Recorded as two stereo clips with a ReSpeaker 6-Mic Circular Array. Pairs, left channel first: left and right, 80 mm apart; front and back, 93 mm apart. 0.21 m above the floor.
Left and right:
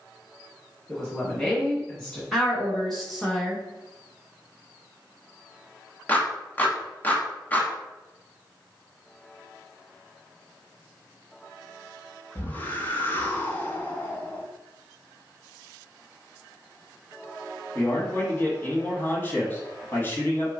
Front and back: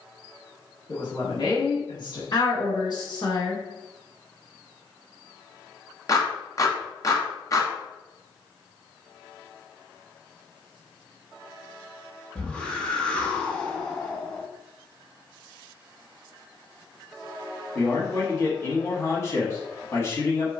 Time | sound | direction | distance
0.9 | a woman speaking | 10° left | 1.8 m
2.3 | a woman speaking | 5° left | 1.8 m
6.1 | a clap | 30° left | 1.0 m
12.3 | a whoosh | 65° left | 0.8 m
17.8 | a man speaking | 40° left | 1.4 m